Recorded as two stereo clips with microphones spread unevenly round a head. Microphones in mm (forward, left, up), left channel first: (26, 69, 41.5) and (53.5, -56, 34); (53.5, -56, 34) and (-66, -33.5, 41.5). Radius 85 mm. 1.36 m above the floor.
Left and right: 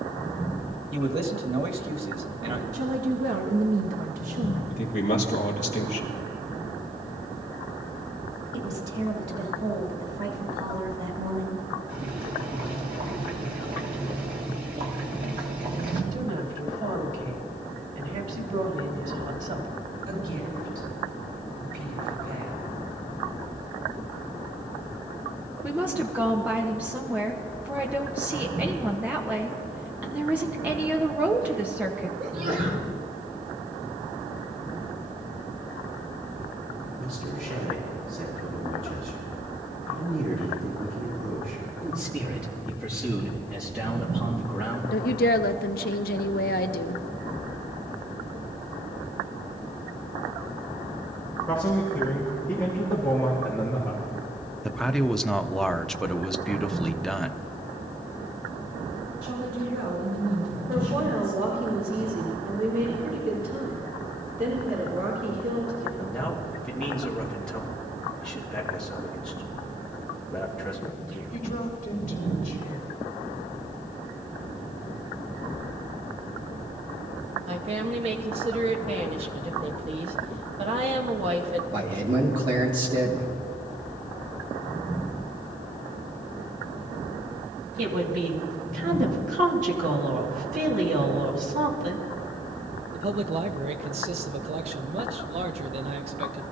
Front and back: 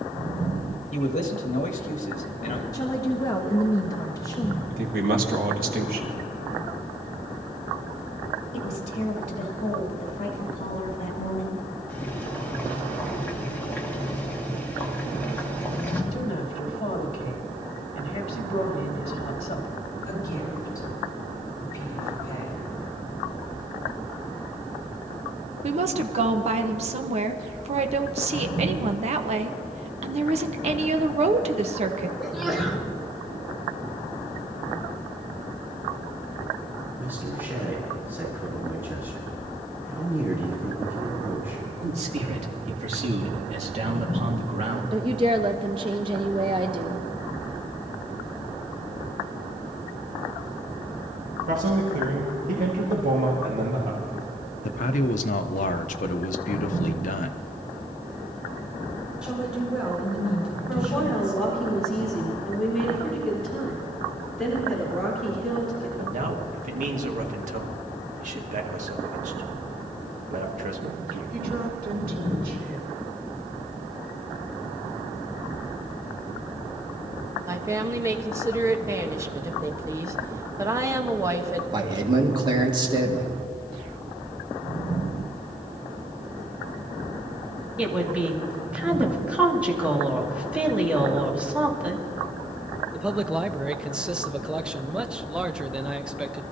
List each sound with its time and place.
0.9 s a man speaking: 35° right, 1.7 m
2.7 s a woman speaking: 70° right, 1.2 m
4.7 s a man speaking: 150° left, 1.6 m
8.5 s a woman speaking: 40° right, 2 m
11.9 s boiling: 85° right, 2.0 m
16.1 s a woman speaking: 45° right, 3 m
20.1 s a woman speaking: 70° right, 6 m
25.6 s a woman speaking: 160° right, 1.1 m
32.2 s a sneeze: 100° right, 3 m
37.0 s a man speaking: 115° right, 3.5 m
41.8 s a man speaking: 160° right, 2.5 m
44.9 s a woman speaking: 110° left, 0.6 m
51.4 s a man speaking: straight behind, 1.6 m
54.6 s a man speaking: 15° left, 0.6 m
59.2 s a woman speaking: 105° right, 5.5 m
60.7 s a woman speaking: 95° right, 4 m
66.0 s a man speaking: 175° right, 1.7 m
71.3 s a woman speaking: 150° left, 3 m
77.5 s a woman speaking: 125° right, 1.2 m
81.7 s a man speaking: 140° right, 1.9 m
87.8 s a woman speaking: 110° right, 2 m
92.9 s a man speaking: 105° right, 0.7 m